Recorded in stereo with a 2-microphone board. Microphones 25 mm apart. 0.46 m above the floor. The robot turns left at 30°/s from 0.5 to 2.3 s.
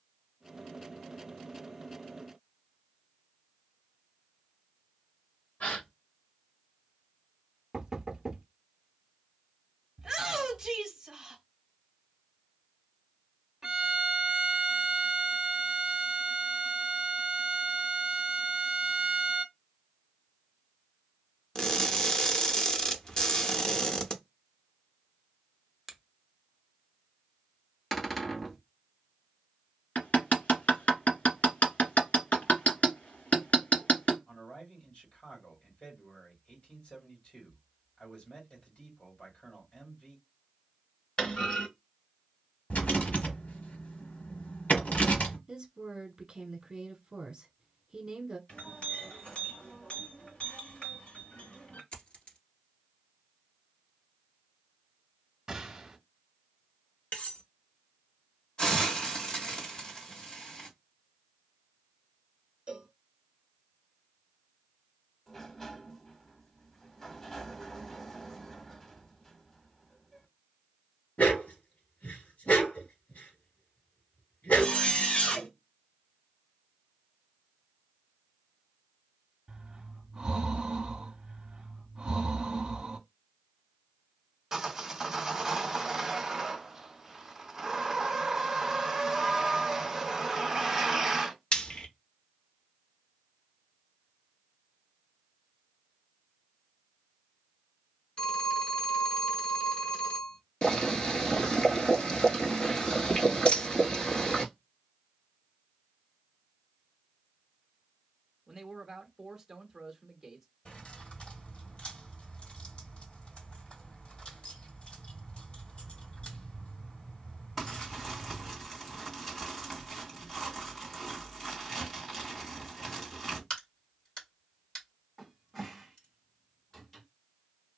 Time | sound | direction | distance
5.6 | a gasp | 65° left (ahead or behind) | 1.0 m
7.7 | knocking | 25° right (ahead or behind) | 0.5 m
10.0 | a shout | 25° right (ahead or behind) | 1.1 m
13.6 | a violin | 15° right (ahead or behind) | 0.6 m
21.6 | crushing | 30° left (ahead or behind) | 0.6 m
25.9 | a finger snap | 5° right (ahead or behind) | 0.7 m
27.9 | a cupboard door | 10° left (ahead or behind) | 0.6 m
29.9 | hammering | 75° left (ahead or behind) | 1.5 m
34.3 | a man speaking | 55° left (ahead or behind) | 2.0 m
41.2 | a clunk | 40° left (ahead or behind) | 1.6 m
42.7 | a rattle | 85° left | 0.9 m
45.5 | a woman speaking | 25° right (ahead or behind) | 1.2 m
48.5 | a clink | 55° left (ahead or behind) | 1.9 m
51.9 | a dropped coin | 50° left (ahead or behind) | 1.5 m
55.5 | a gunshot | 25° right (ahead or behind) | 1.3 m
57.1 | cutlery clinking | 60° left (ahead or behind) | 1.0 m
58.6 | a hiss | 35° left (ahead or behind) | 1.5 m
62.7 | a cowbell | 35° right (ahead or behind) | 1.2 m
65.3 | a sliding door | 15° left (ahead or behind) | 0.6 m
71.2 | a dog barking | 85° left | 1.6 m
74.5 | a zipper | 55° left (ahead or behind) | 0.5 m
79.5 | breathing | 35° right (ahead or behind) | 1.1 m
84.5 | sawing | 15° right (ahead or behind) | 1.6 m
91.5 | frying | 45° left (ahead or behind) | 0.5 m
98.2 | a phone ringing | 45° left (ahead or behind) | 1.3 m
100.6 | boiling | 35° left (ahead or behind) | 1.1 m
103.5 | a dropped coin | 45° left (ahead or behind) | 0.5 m
108.5 | a man speaking | 10° right (ahead or behind) | 1.0 m
110.7 | keys jangling | 45° left (ahead or behind) | 2 m
117.6 | crumpling | 15° left (ahead or behind) | 1.5 m
123.5 | a crack | 40° left (ahead or behind) | 1.8 m
125.2 | a cupboard door | 10° left (ahead or behind) | 0.8 m